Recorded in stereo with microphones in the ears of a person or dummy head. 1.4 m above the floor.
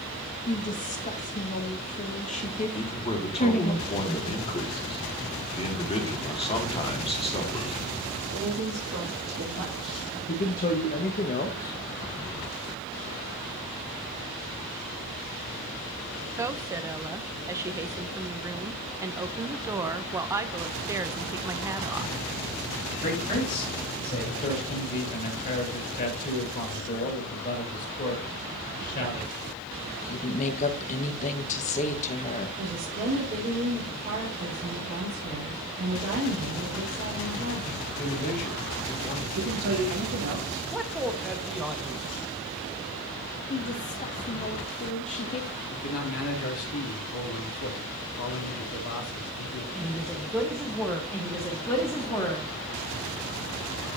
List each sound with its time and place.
0.5 s a woman speaking: 35° left (ahead or behind), 1.6 m
2.8 s a man speaking: 25° left (ahead or behind), 2 m
8.3 s a woman speaking: 55° right (ahead or behind), 5.5 m
10.3 s a man speaking: 40° left (ahead or behind), 1.4 m
16.4 s a woman speaking: 15° right (ahead or behind), 0.7 m
23.0 s a man speaking: 30° left (ahead or behind), 4 m
24.4 s a man speaking: 40° left (ahead or behind), 5.5 m
30.0 s a woman speaking: 35° left (ahead or behind), 1.4 m
32.6 s a woman speaking: 35° right (ahead or behind), 5 m
38.0 s a man speaking: 45° left (ahead or behind), 4.5 m
39.4 s a man speaking: 65° right (ahead or behind), 2.5 m
40.7 s a man speaking: centre (ahead or behind), 1.2 m
43.5 s a woman speaking: 30° left (ahead or behind), 0.9 m
45.7 s a man speaking: 70° left (ahead or behind), 3 m
49.7 s a woman speaking: centre (ahead or behind), 1.2 m
51.1 s a woman speaking: 10° left (ahead or behind), 1.9 m